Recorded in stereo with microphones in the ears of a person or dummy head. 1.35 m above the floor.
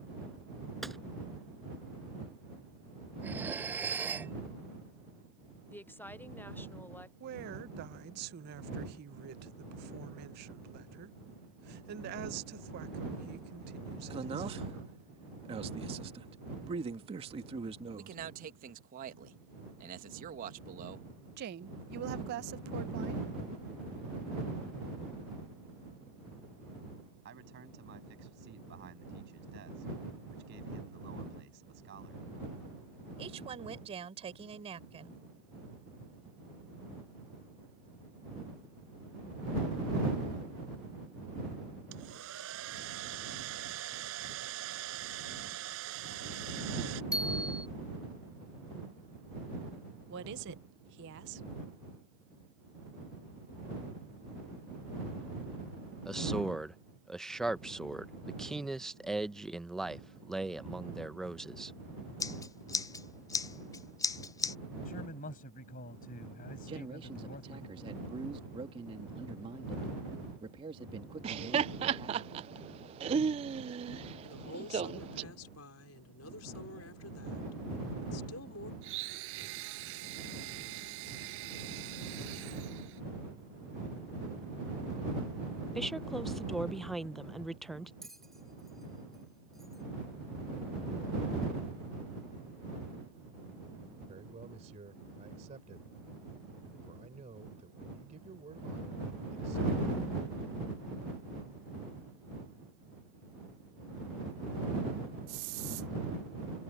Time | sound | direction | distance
0.8 | a gunshot | centre (ahead or behind) | ?
3.2 | dishes clattering | 10° right (ahead or behind) | ?
5.7 | a woman speaking | 10° left (ahead or behind) | ?
7.2 | a woman speaking | 55° right (ahead or behind) | ?
14.1 | a man speaking | 30° right (ahead or behind) | ?
18.0 | a man speaking | 45° right (ahead or behind) | ?
21.4 | a woman speaking | 60° right (ahead or behind) | ?
27.2 | a man speaking | 65° right (ahead or behind) | ?
33.2 | a woman speaking | 35° right (ahead or behind) | ?
41.9 | a hair dryer | 75° right (ahead or behind) | ?
47.1 | a bicycle bell | 20° left (ahead or behind) | ?
50.1 | a woman speaking | 65° right (ahead or behind) | ?
56.0 | a man speaking | centre (ahead or behind) | ?
62.2 | scissors | 20° left (ahead or behind) | ?
64.8 | a man speaking | 45° left (ahead or behind) | ?
66.7 | a man speaking | 30° right (ahead or behind) | ?
71.2 | laughter | 35° right (ahead or behind) | ?
74.2 | a woman speaking | 85° left | ?
78.8 | a blender | 70° right (ahead or behind) | ?
85.8 | a woman speaking | centre (ahead or behind) | ?
88.0 | a bell | centre (ahead or behind) | ?
94.1 | a man speaking | 35° right (ahead or behind) | ?
105.3 | a hiss | 70° right (ahead or behind) | ?